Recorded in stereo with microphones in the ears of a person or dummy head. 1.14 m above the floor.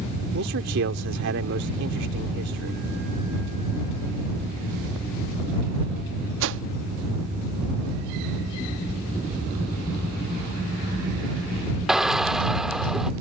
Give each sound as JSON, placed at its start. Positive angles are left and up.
{"t": 0.3, "sound": "a man speaking", "side_deg": -65}
{"t": 6.4, "sound": "a whoosh", "side_deg": -75}
{"t": 11.9, "sound": "a drill", "side_deg": 0}